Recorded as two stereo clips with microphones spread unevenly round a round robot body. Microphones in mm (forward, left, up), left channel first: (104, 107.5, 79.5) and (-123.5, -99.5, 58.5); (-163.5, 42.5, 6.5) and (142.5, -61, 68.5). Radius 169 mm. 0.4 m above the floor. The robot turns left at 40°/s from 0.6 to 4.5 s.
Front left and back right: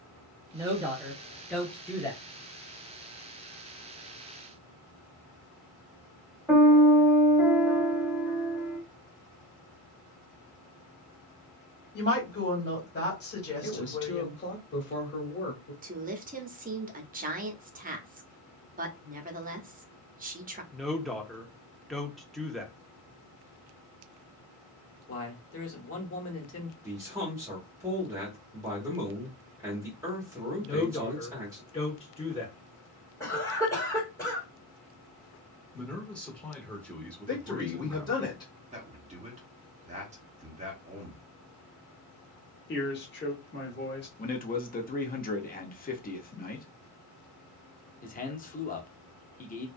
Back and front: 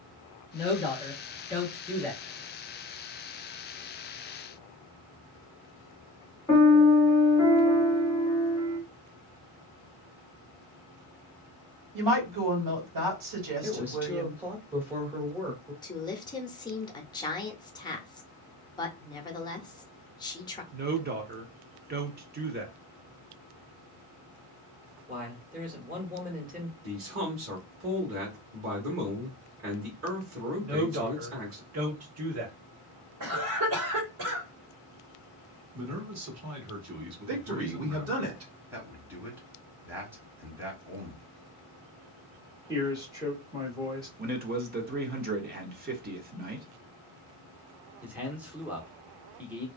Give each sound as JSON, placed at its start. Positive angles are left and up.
{"t": 0.5, "sound": "a woman speaking", "azimuth_deg": 175, "distance_m": 1.0}
{"t": 6.5, "sound": "a piano", "azimuth_deg": 160, "distance_m": 1.5}
{"t": 11.9, "sound": "a woman speaking", "azimuth_deg": -10, "distance_m": 2.0}
{"t": 13.6, "sound": "a woman speaking", "azimuth_deg": 75, "distance_m": 1.4}
{"t": 15.8, "sound": "a woman speaking", "azimuth_deg": -155, "distance_m": 0.8}
{"t": 20.7, "sound": "a woman speaking", "azimuth_deg": -55, "distance_m": 0.8}
{"t": 25.1, "sound": "a man speaking", "azimuth_deg": 50, "distance_m": 1.4}
{"t": 26.8, "sound": "a man speaking", "azimuth_deg": -65, "distance_m": 1.4}
{"t": 30.6, "sound": "a woman speaking", "azimuth_deg": -20, "distance_m": 1.5}
{"t": 33.2, "sound": "a cough", "azimuth_deg": -35, "distance_m": 1.8}
{"t": 35.7, "sound": "a man speaking", "azimuth_deg": -45, "distance_m": 1.3}
{"t": 37.3, "sound": "a man speaking", "azimuth_deg": -30, "distance_m": 1.6}
{"t": 38.7, "sound": "a man speaking", "azimuth_deg": -115, "distance_m": 1.4}
{"t": 42.7, "sound": "a man speaking", "azimuth_deg": 70, "distance_m": 1.2}
{"t": 44.2, "sound": "a man speaking", "azimuth_deg": 25, "distance_m": 0.8}
{"t": 48.0, "sound": "a man speaking", "azimuth_deg": 85, "distance_m": 0.8}